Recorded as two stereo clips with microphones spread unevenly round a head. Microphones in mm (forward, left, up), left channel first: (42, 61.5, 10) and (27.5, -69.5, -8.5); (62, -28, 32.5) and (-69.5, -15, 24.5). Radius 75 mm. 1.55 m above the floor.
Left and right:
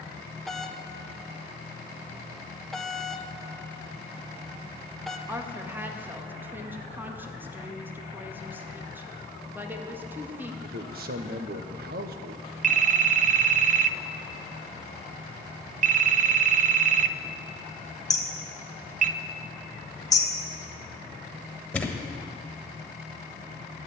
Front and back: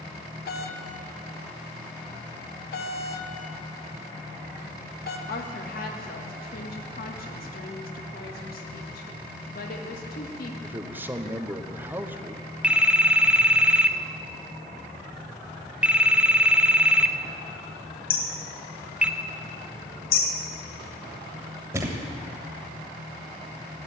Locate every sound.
0.5 s a doorbell: 5° right, 1.3 m
5.3 s a woman speaking: 20° right, 1.9 m
10.6 s a man speaking: 110° right, 1.1 m
12.6 s a phone ringing: 100° right, 0.6 m
18.1 s hammering: 20° left, 1.8 m
21.7 s a thud: 120° left, 1.4 m